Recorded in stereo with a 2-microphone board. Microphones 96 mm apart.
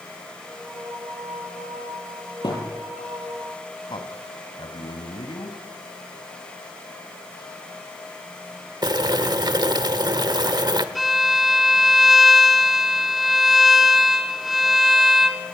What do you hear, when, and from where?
0.4 s singing: 15° left (ahead or behind), 9 m
2.4 s a thud: 45° left (ahead or behind), 7 m
3.9 s a man speaking: 60° left (ahead or behind), 3 m
8.8 s boiling: 50° right (ahead or behind), 1.3 m
10.9 s a violin: centre (ahead or behind), 1.9 m